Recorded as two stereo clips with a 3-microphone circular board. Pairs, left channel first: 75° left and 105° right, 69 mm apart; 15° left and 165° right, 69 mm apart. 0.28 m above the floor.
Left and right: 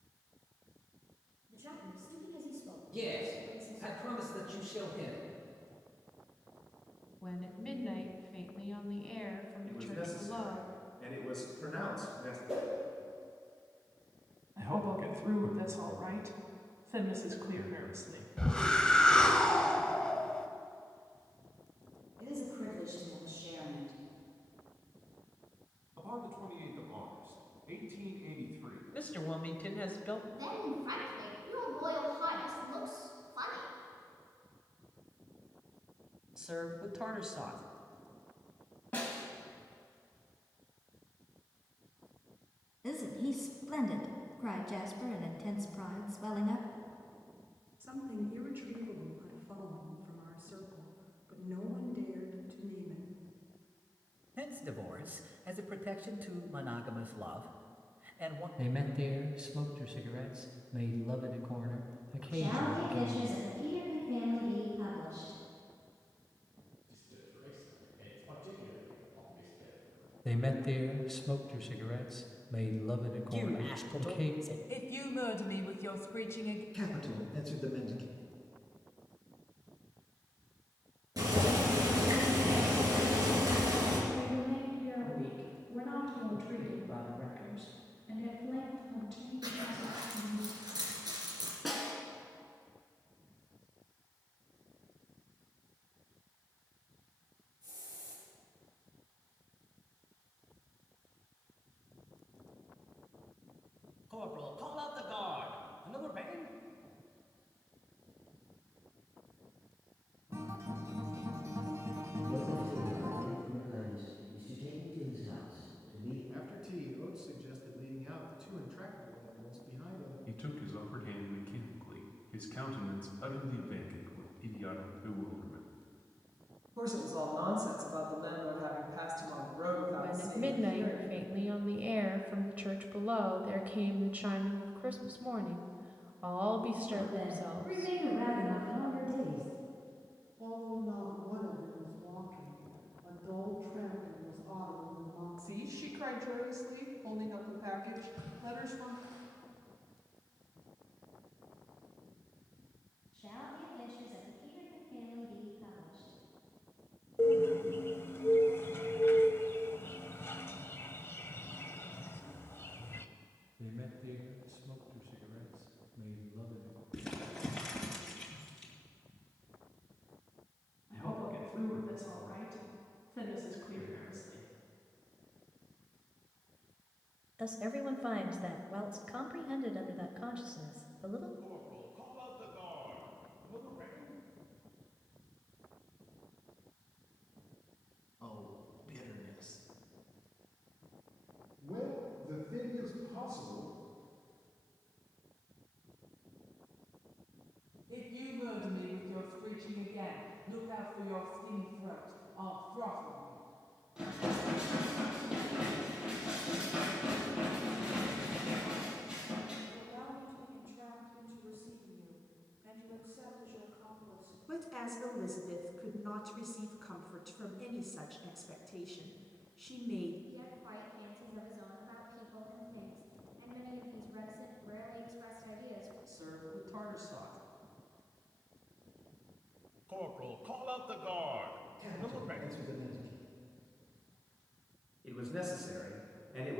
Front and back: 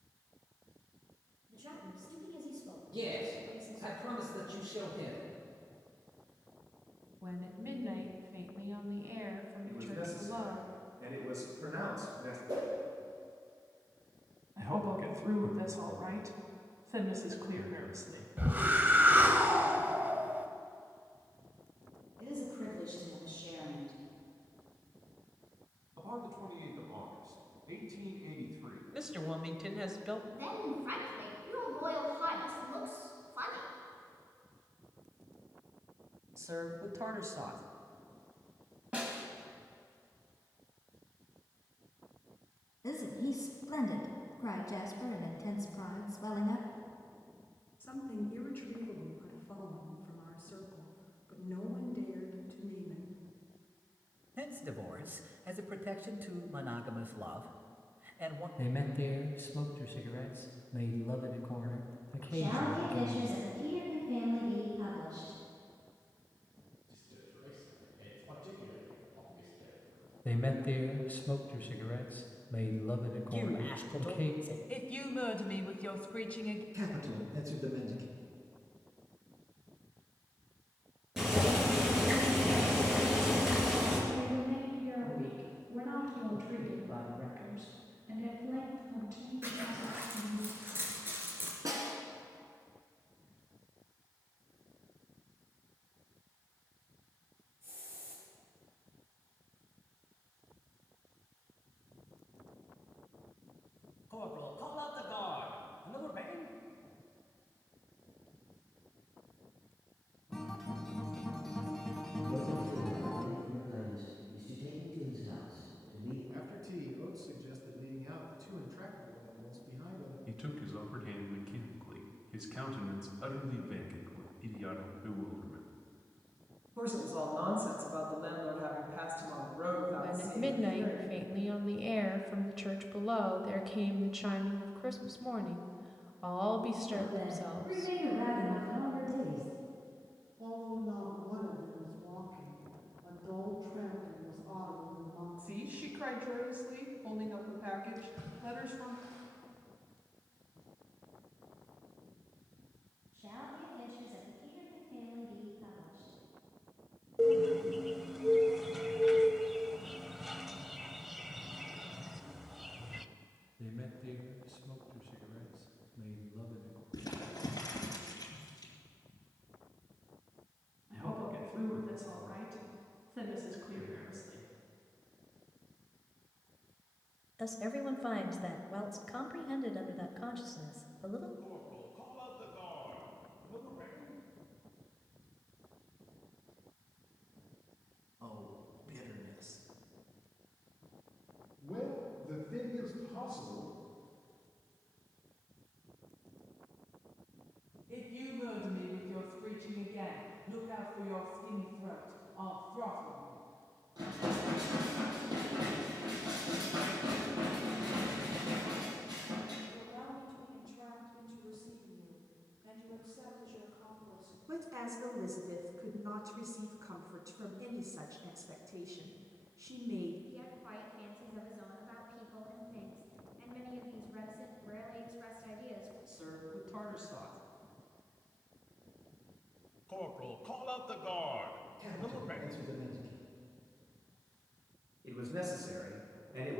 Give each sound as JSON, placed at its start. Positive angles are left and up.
{"t": 1.5, "sound": "a woman speaking", "azimuth_deg": -155, "distance_m": 5.0}
{"t": 2.9, "sound": "a man speaking", "azimuth_deg": 170, "distance_m": 5.5}
{"t": 7.2, "sound": "a woman speaking", "azimuth_deg": 155, "distance_m": 1.7}
{"t": 9.6, "sound": "a man speaking", "azimuth_deg": 155, "distance_m": 3.5}
{"t": 12.5, "sound": "a whoosh", "azimuth_deg": 170, "distance_m": 6.0}
{"t": 14.6, "sound": "a woman speaking", "azimuth_deg": -140, "distance_m": 2.0}
{"t": 18.4, "sound": "a whoosh", "azimuth_deg": 145, "distance_m": 0.9}
{"t": 22.2, "sound": "a woman speaking", "azimuth_deg": -150, "distance_m": 6.0}
{"t": 26.0, "sound": "a man speaking", "azimuth_deg": -160, "distance_m": 3.0}
{"t": 28.9, "sound": "a woman speaking", "azimuth_deg": 120, "distance_m": 1.2}
{"t": 30.3, "sound": "a woman speaking", "azimuth_deg": -110, "distance_m": 3.5}
{"t": 36.4, "sound": "a woman speaking", "azimuth_deg": 175, "distance_m": 1.4}
{"t": 38.9, "sound": "a snare drum", "azimuth_deg": 130, "distance_m": 2.0}
{"t": 42.8, "sound": "a woman speaking", "azimuth_deg": -15, "distance_m": 2.5}
{"t": 47.8, "sound": "a woman speaking", "azimuth_deg": -50, "distance_m": 3.5}
{"t": 54.4, "sound": "a man speaking", "azimuth_deg": -140, "distance_m": 1.1}
{"t": 58.6, "sound": "a man speaking", "azimuth_deg": -35, "distance_m": 2.0}
{"t": 62.3, "sound": "a woman speaking", "azimuth_deg": -155, "distance_m": 3.0}
{"t": 66.9, "sound": "a man speaking", "azimuth_deg": -165, "distance_m": 6.5}
{"t": 70.2, "sound": "a man speaking", "azimuth_deg": -5, "distance_m": 1.3}
{"t": 73.3, "sound": "a man speaking", "azimuth_deg": -5, "distance_m": 1.4}
{"t": 74.7, "sound": "a woman speaking", "azimuth_deg": 70, "distance_m": 1.1}
{"t": 76.7, "sound": "a man speaking", "azimuth_deg": 155, "distance_m": 2.5}
{"t": 81.2, "sound": "boiling", "azimuth_deg": -85, "distance_m": 4.5}
{"t": 84.1, "sound": "a woman speaking", "azimuth_deg": 155, "distance_m": 4.5}
{"t": 89.4, "sound": "a zipper", "azimuth_deg": -110, "distance_m": 3.0}
{"t": 91.7, "sound": "a snare drum", "azimuth_deg": 165, "distance_m": 2.5}
{"t": 97.6, "sound": "a hiss", "azimuth_deg": -115, "distance_m": 5.0}
{"t": 104.1, "sound": "a man speaking", "azimuth_deg": -25, "distance_m": 1.9}
{"t": 110.3, "sound": "a guitar", "azimuth_deg": -70, "distance_m": 1.2}
{"t": 112.2, "sound": "a man speaking", "azimuth_deg": -170, "distance_m": 4.0}
{"t": 116.3, "sound": "a man speaking", "azimuth_deg": 175, "distance_m": 3.0}
{"t": 120.3, "sound": "a man speaking", "azimuth_deg": 120, "distance_m": 1.5}
{"t": 126.8, "sound": "a woman speaking", "azimuth_deg": -105, "distance_m": 3.5}
{"t": 130.0, "sound": "a woman speaking", "azimuth_deg": -80, "distance_m": 1.0}
{"t": 136.9, "sound": "a woman speaking", "azimuth_deg": -175, "distance_m": 3.0}
{"t": 140.4, "sound": "a woman speaking", "azimuth_deg": -155, "distance_m": 5.5}
{"t": 145.4, "sound": "a woman speaking", "azimuth_deg": -105, "distance_m": 2.0}
{"t": 148.0, "sound": "a splash", "azimuth_deg": -135, "distance_m": 6.0}
{"t": 153.1, "sound": "a woman speaking", "azimuth_deg": 150, "distance_m": 2.5}
{"t": 157.2, "sound": "a bird", "azimuth_deg": 105, "distance_m": 0.6}
{"t": 163.6, "sound": "a man speaking", "azimuth_deg": -75, "distance_m": 2.5}
{"t": 166.9, "sound": "crumpling", "azimuth_deg": -10, "distance_m": 2.5}
{"t": 170.9, "sound": "a woman speaking", "azimuth_deg": 145, "distance_m": 3.0}
{"t": 177.4, "sound": "a woman speaking", "azimuth_deg": -65, "distance_m": 1.1}
{"t": 181.4, "sound": "a man speaking", "azimuth_deg": -55, "distance_m": 1.9}
{"t": 188.2, "sound": "a man speaking", "azimuth_deg": 145, "distance_m": 2.0}
{"t": 191.6, "sound": "a man speaking", "azimuth_deg": -70, "distance_m": 4.0}
{"t": 197.9, "sound": "a woman speaking", "azimuth_deg": -105, "distance_m": 4.0}
{"t": 204.0, "sound": "dishes clattering", "azimuth_deg": 175, "distance_m": 5.0}
{"t": 209.7, "sound": "a woman speaking", "azimuth_deg": -165, "distance_m": 6.0}
{"t": 214.5, "sound": "a woman speaking", "azimuth_deg": 160, "distance_m": 2.5}
{"t": 220.3, "sound": "a woman speaking", "azimuth_deg": -90, "distance_m": 3.5}
{"t": 226.1, "sound": "a woman speaking", "azimuth_deg": -90, "distance_m": 3.0}
{"t": 229.9, "sound": "a man speaking", "azimuth_deg": -50, "distance_m": 1.1}
{"t": 231.8, "sound": "a man speaking", "azimuth_deg": -135, "distance_m": 6.0}
{"t": 235.0, "sound": "a man speaking", "azimuth_deg": 170, "distance_m": 4.0}